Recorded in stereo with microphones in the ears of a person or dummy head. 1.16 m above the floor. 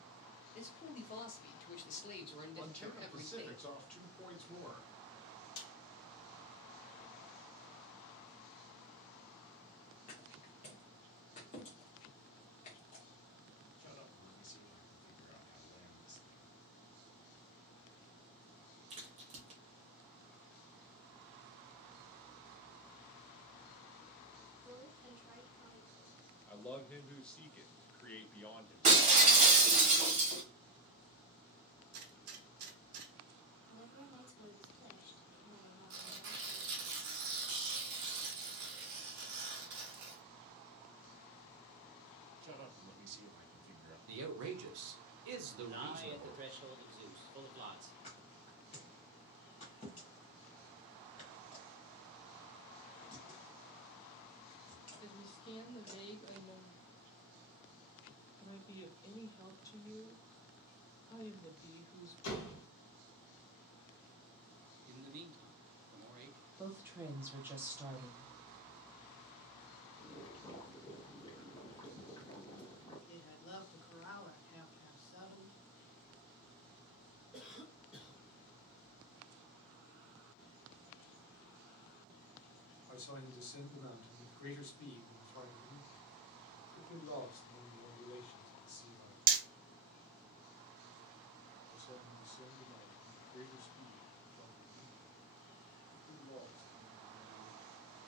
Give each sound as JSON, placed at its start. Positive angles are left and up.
{"t": 0.5, "sound": "a man speaking", "side_deg": 30, "distance_m": 1.0}
{"t": 2.5, "sound": "a man speaking", "side_deg": 10, "distance_m": 1.0}
{"t": 5.6, "sound": "a snare drum", "side_deg": 55, "distance_m": 0.8}
{"t": 10.1, "sound": "a thud", "side_deg": 35, "distance_m": 1.0}
{"t": 13.8, "sound": "a man speaking", "side_deg": 55, "distance_m": 1.1}
{"t": 18.9, "sound": "a crack", "side_deg": -25, "distance_m": 0.7}
{"t": 24.6, "sound": "a woman speaking", "side_deg": -5, "distance_m": 1.4}
{"t": 26.5, "sound": "a man speaking", "side_deg": 5, "distance_m": 0.5}
{"t": 28.8, "sound": "breaking glass", "side_deg": -30, "distance_m": 0.8}
{"t": 31.9, "sound": "a gunshot", "side_deg": -40, "distance_m": 0.9}
{"t": 33.7, "sound": "a woman speaking", "side_deg": 70, "distance_m": 1.6}
{"t": 35.9, "sound": "tearing paper", "side_deg": -50, "distance_m": 1.1}
{"t": 42.4, "sound": "a man speaking", "side_deg": -60, "distance_m": 0.8}
{"t": 44.1, "sound": "a man speaking", "side_deg": -80, "distance_m": 0.5}
{"t": 45.5, "sound": "a man speaking", "side_deg": -35, "distance_m": 0.6}
{"t": 48.0, "sound": "a thud", "side_deg": 35, "distance_m": 1.2}
{"t": 55.0, "sound": "a woman speaking", "side_deg": 25, "distance_m": 0.7}
{"t": 58.4, "sound": "a woman speaking", "side_deg": 15, "distance_m": 0.7}
{"t": 62.2, "sound": "a door slam", "side_deg": 85, "distance_m": 1.3}
{"t": 64.9, "sound": "a man speaking", "side_deg": -40, "distance_m": 0.6}
{"t": 66.6, "sound": "a woman speaking", "side_deg": -10, "distance_m": 0.6}
{"t": 70.0, "sound": "boiling", "side_deg": 25, "distance_m": 1.3}
{"t": 73.1, "sound": "a man speaking", "side_deg": 55, "distance_m": 0.8}
{"t": 77.3, "sound": "a cough", "side_deg": 0, "distance_m": 0.5}
{"t": 82.9, "sound": "a man speaking", "side_deg": 65, "distance_m": 1.3}
{"t": 89.3, "sound": "hammering", "side_deg": -40, "distance_m": 0.5}
{"t": 91.7, "sound": "a man speaking", "side_deg": 65, "distance_m": 1.4}